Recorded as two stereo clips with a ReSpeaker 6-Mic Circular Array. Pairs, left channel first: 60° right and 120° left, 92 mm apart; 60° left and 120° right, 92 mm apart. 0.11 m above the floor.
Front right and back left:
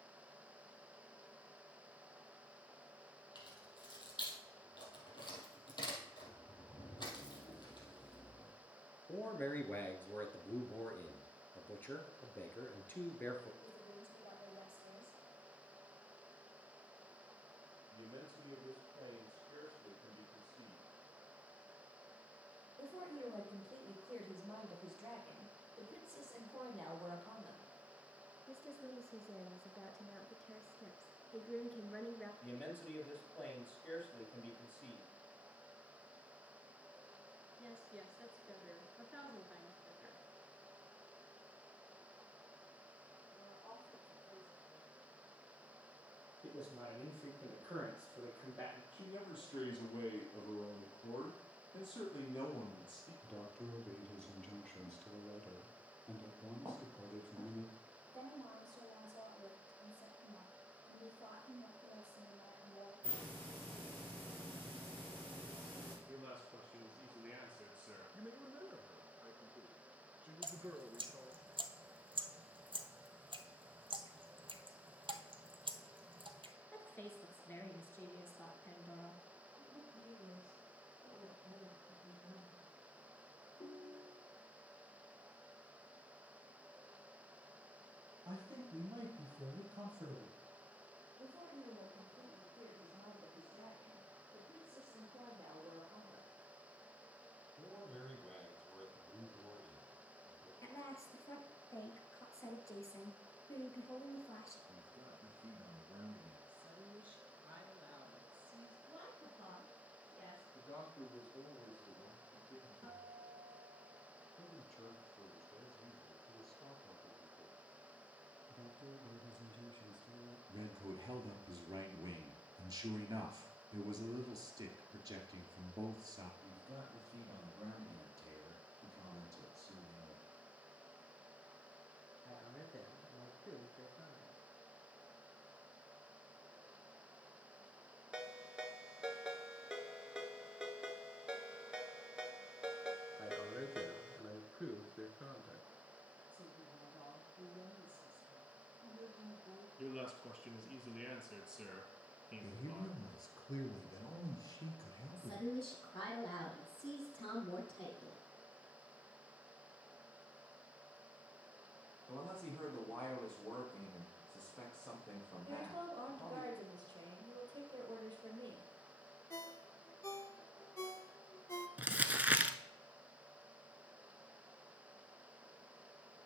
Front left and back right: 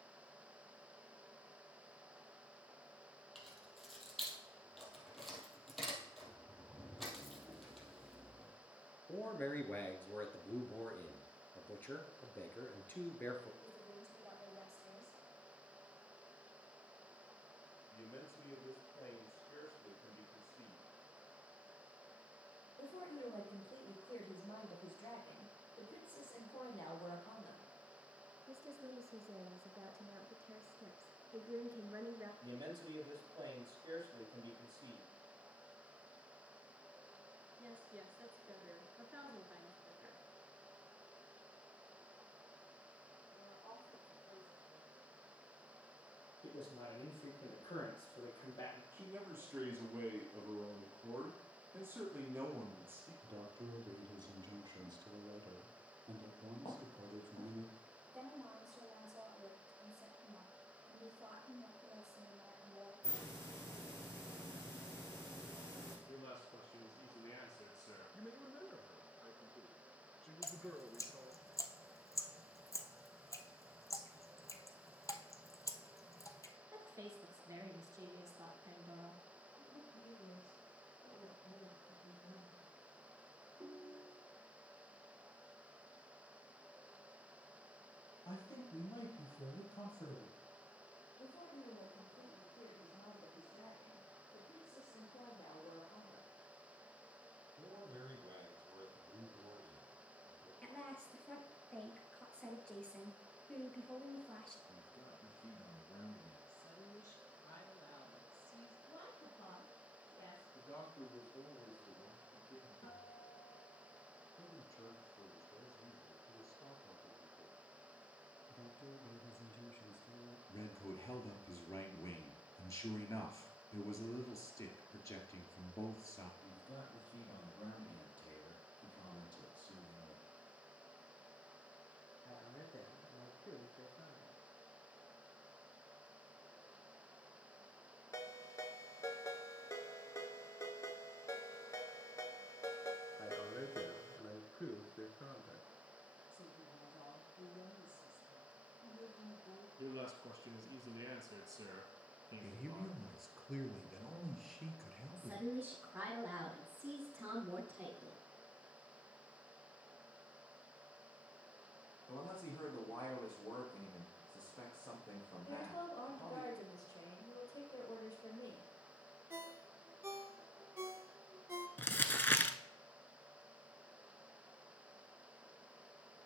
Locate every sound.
3.4 s keys jangling: 30° right, 2 m
9.1 s a man speaking: straight ahead, 1.4 m
13.6 s a woman speaking: 35° right, 5.5 m
17.9 s a man speaking: 115° left, 2.0 m
22.8 s a woman speaking: 35° left, 4 m
28.5 s a woman speaking: 135° right, 1.2 m
32.4 s a man speaking: 125° right, 2.5 m
37.6 s a woman speaking: 170° right, 1.7 m
43.3 s a woman speaking: 25° left, 5 m
46.4 s a man speaking: 40° left, 4 m
48.9 s a man speaking: 55° right, 3 m
53.2 s a man speaking: 135° right, 2 m
56.6 s footsteps: 55° left, 4.5 m
58.1 s a woman speaking: 35° right, 3 m
63.0 s a hiss: 5° left, 2.5 m
66.1 s a man speaking: 55° left, 1.8 m
68.1 s a man speaking: 125° left, 1.1 m
70.4 s dripping: 110° left, 0.8 m
76.7 s a woman speaking: 115° right, 1.8 m
79.6 s a woman speaking: 35° left, 5.5 m
83.6 s a ringtone: 65° right, 1.6 m
88.2 s a man speaking: 85° left, 3.5 m
91.2 s a woman speaking: 65° left, 3.5 m
97.6 s a man speaking: 145° right, 2.5 m
100.6 s a woman speaking: 15° right, 2 m
104.7 s a man speaking: 85° left, 1.3 m
106.5 s a woman speaking: 65° left, 2 m
108.9 s a woman speaking: 35° left, 3 m
110.5 s a man speaking: 15° left, 4 m
112.8 s a guitar: 65° left, 2 m
114.4 s a man speaking: 20° left, 2 m
118.5 s a man speaking: 120° left, 2.0 m
120.5 s a man speaking: 95° left, 1.8 m
126.4 s a man speaking: 70° left, 3 m
132.2 s a man speaking: 20° left, 1.5 m
138.1 s a ringtone: 50° left, 0.9 m
143.2 s a man speaking: 45° left, 1.1 m
146.3 s a woman speaking: 50° left, 3.5 m
149.8 s a man speaking: 160° right, 2.5 m
152.4 s a man speaking: 30° right, 1.8 m
155.2 s a woman speaking: 50° right, 4.5 m
162.1 s a man speaking: 20° left, 4 m
165.4 s a woman speaking: 95° left, 2.5 m
169.3 s a ringtone: 80° right, 0.6 m
171.8 s crumpling: 80° left, 0.5 m